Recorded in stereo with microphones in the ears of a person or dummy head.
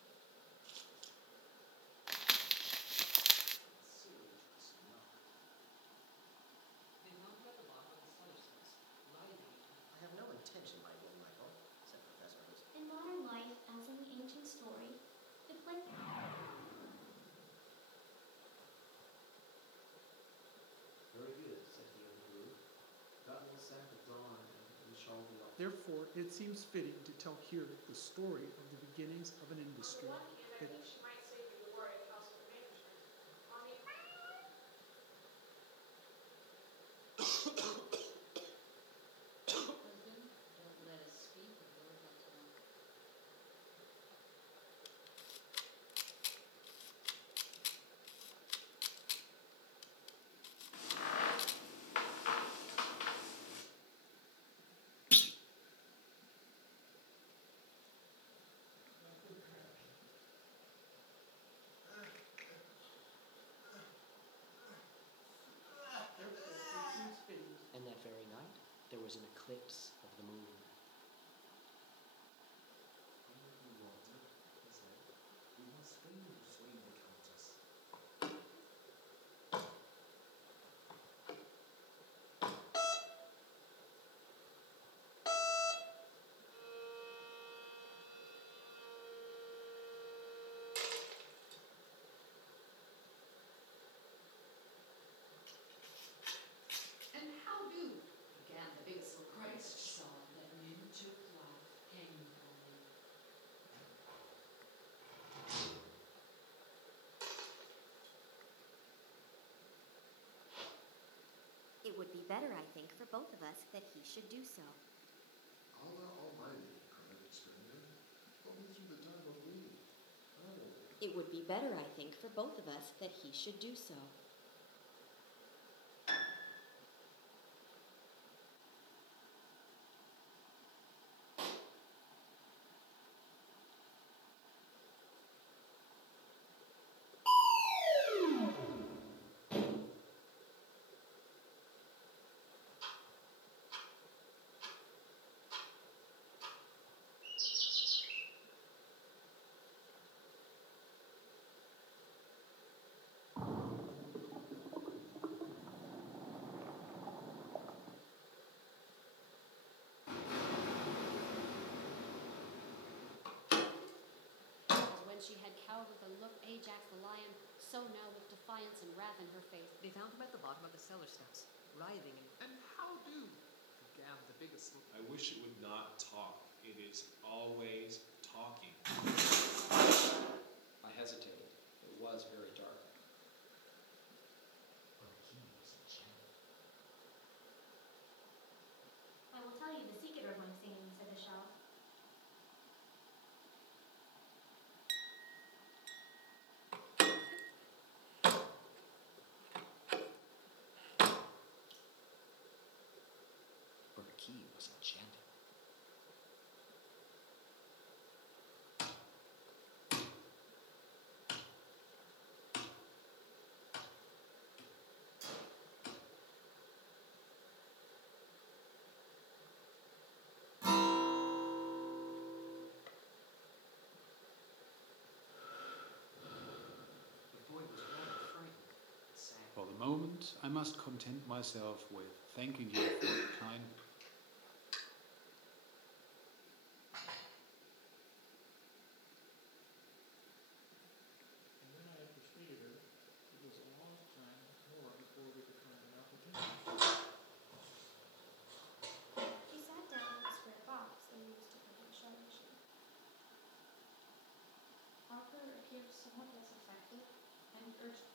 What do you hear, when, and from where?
0.6 s scissors: 70° right (ahead or behind), 2 m
2.1 s crumpling: 5° right (ahead or behind), 0.5 m
3.7 s a man speaking: 25° left (ahead or behind), 4 m
7.0 s a man speaking: 70° left (ahead or behind), 3.5 m
9.9 s a man speaking: 85° right, 1.9 m
12.7 s a woman speaking: 50° right (ahead or behind), 2.5 m
15.9 s a whoosh: 30° left (ahead or behind), 1.0 m
21.1 s a man speaking: 65° left (ahead or behind), 4 m
25.6 s a woman speaking: 55° right (ahead or behind), 0.8 m
29.8 s a woman speaking: 45° right (ahead or behind), 5.5 m
33.8 s a cat meowing: centre (ahead or behind), 4.5 m
37.2 s a cough: 75° right (ahead or behind), 1.1 m
39.8 s a woman speaking: 15° right (ahead or behind), 4.5 m
44.9 s a camera shutter: 65° left (ahead or behind), 0.6 m
50.7 s a crack: 45° left (ahead or behind), 1.2 m
55.1 s a clunk: 5° left (ahead or behind), 0.5 m
59.0 s a crack: 40° right (ahead or behind), 5 m
61.8 s crying: 90° left, 2.5 m
66.2 s a woman speaking: centre (ahead or behind), 3.5 m
67.7 s a man speaking: centre (ahead or behind), 1.6 m
73.2 s a man speaking: 45° right (ahead or behind), 1.8 m
77.9 s a door slam: 25° left (ahead or behind), 0.6 m
82.7 s a doorbell: 15° left (ahead or behind), 1.0 m
86.5 s a violin: 10° right (ahead or behind), 4 m
90.8 s a dropped coin: 50° right (ahead or behind), 1.6 m
95.5 s a camera shutter: 20° left (ahead or behind), 3.5 m
97.1 s a woman speaking: 40° right (ahead or behind), 3 m
99.3 s a woman speaking: 40° left (ahead or behind), 3 m
103.7 s a rattle: 35° right (ahead or behind), 5 m
107.2 s a dropped coin: 20° right (ahead or behind), 1.7 m
110.5 s a whoosh: 5° right (ahead or behind), 2.5 m
111.8 s a woman speaking: 55° right (ahead or behind), 0.8 m
115.7 s a man speaking: 85° left, 3 m
121.0 s a woman speaking: 20° left (ahead or behind), 1.2 m
126.1 s a piano: 40° left (ahead or behind), 3.5 m
131.4 s a pop: 30° right (ahead or behind), 0.8 m
137.2 s crushing: 5° left (ahead or behind), 1.7 m
142.8 s ticking: 30° right (ahead or behind), 4 m
147.2 s a bird: 55° right (ahead or behind), 3.5 m
153.4 s a splash: 10° right (ahead or behind), 0.6 m
160.1 s an explosion: 55° left (ahead or behind), 2 m
163.2 s a door slam: 60° left (ahead or behind), 2.5 m
164.9 s a woman speaking: 25° right (ahead or behind), 0.8 m
169.8 s a man speaking: 70° left (ahead or behind), 0.9 m
172.4 s a woman speaking: 65° left (ahead or behind), 1.3 m
174.9 s a man speaking: 55° right (ahead or behind), 2.5 m
178.8 s a splash: 50° right (ahead or behind), 0.8 m
180.8 s a man speaking: 55° left (ahead or behind), 2 m
185.0 s a man speaking: 25° left (ahead or behind), 6 m
189.3 s a woman speaking: 75° left (ahead or behind), 3.5 m
194.9 s a clink: 50° right (ahead or behind), 0.7 m
196.7 s a door slam: 45° right (ahead or behind), 0.7 m
201.7 s dripping: 10° right (ahead or behind), 4.5 m
204.0 s a man speaking: 50° left (ahead or behind), 1.0 m
208.8 s an alarm clock: 55° left (ahead or behind), 1.1 m
215.2 s a gunshot: 50° right (ahead or behind), 3 m
220.6 s a guitar: 15° right (ahead or behind), 3.5 m
222.9 s a gunshot: 45° left (ahead or behind), 0.8 m
225.1 s breathing: 45° left (ahead or behind), 4 m
227.3 s a man speaking: 75° left (ahead or behind), 3 m
229.6 s a man speaking: 25° right (ahead or behind), 0.6 m
232.7 s throat clearing: 45° left (ahead or behind), 4.5 m
236.9 s dishes clattering: 10° right (ahead or behind), 0.9 m
241.6 s a man speaking: 60° left (ahead or behind), 1.5 m
246.3 s a dog barking: 20° right (ahead or behind), 1.9 m
249.5 s a woman speaking: 35° right (ahead or behind), 1.7 m
255.0 s a woman speaking: 30° left (ahead or behind), 3 m